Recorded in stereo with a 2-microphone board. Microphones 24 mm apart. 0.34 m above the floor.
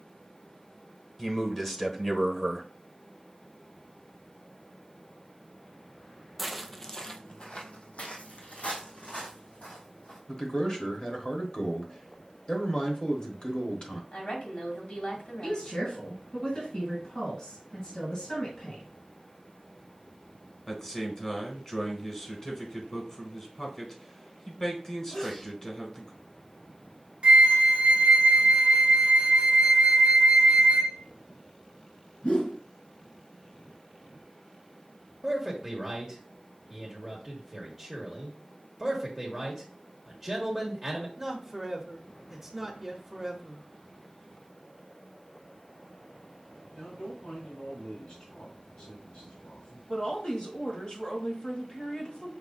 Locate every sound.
1.2 s a man speaking: 15° left (ahead or behind), 1.0 m
6.4 s footsteps: 5° right (ahead or behind), 0.7 m; by 10.2 s 85° left, 2 m
10.3 s a man speaking: 40° left (ahead or behind), 1.1 m
14.1 s a woman speaking: 60° left (ahead or behind), 1.9 m
15.4 s a woman speaking: 45° left (ahead or behind), 2.5 m
20.7 s a man speaking: 20° left (ahead or behind), 1.4 m
25.1 s a sneeze: 25° left (ahead or behind), 1.7 m
27.2 s a flute: 55° right (ahead or behind), 0.6 m
32.2 s a whoosh: 75° left (ahead or behind), 1.9 m
35.2 s a man speaking: 10° right (ahead or behind), 1.2 m
41.2 s a man speaking: 15° right (ahead or behind), 0.9 m
46.7 s a man speaking: 60° left (ahead or behind), 2 m
49.9 s a woman speaking: 50° left (ahead or behind), 1.8 m